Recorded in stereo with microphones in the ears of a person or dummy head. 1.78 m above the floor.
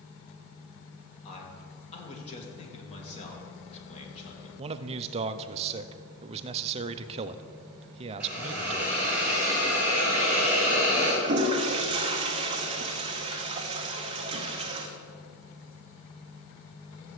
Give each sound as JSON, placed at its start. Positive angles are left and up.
{"t": 1.2, "sound": "a man speaking", "side_deg": 40, "distance_m": 2.5}
{"t": 4.6, "sound": "a man speaking", "side_deg": -35, "distance_m": 0.6}
{"t": 8.2, "sound": "a hiss", "side_deg": -10, "distance_m": 3.5}
{"t": 11.2, "sound": "a toilet flushing", "side_deg": -35, "distance_m": 1.1}